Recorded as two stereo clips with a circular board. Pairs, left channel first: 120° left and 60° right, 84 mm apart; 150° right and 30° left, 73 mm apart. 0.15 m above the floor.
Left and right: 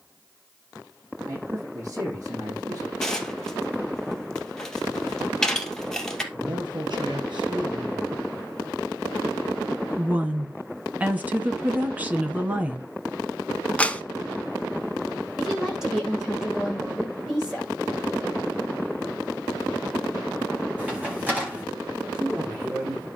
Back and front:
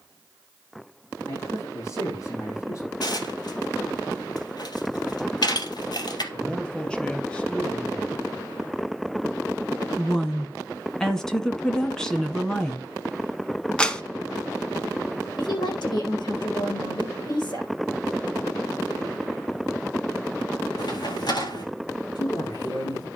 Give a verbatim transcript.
I am perfectly serious and I refuse it. One. As to the production of the light. If you'd like to get uncomfortable and bored, please so.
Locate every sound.
1.3 s a man speaking: 115° right, 5.5 m
3.0 s dishes clattering: 155° right, 2 m
6.3 s a man speaking: 75° right, 3.5 m
10.0 s a woman speaking: 80° right, 1.6 m
13.8 s a clap: 160° left, 1.3 m
15.4 s a woman speaking: 140° right, 8 m
20.8 s a crack: 130° right, 7.5 m
22.1 s a man speaking: 135° right, 8 m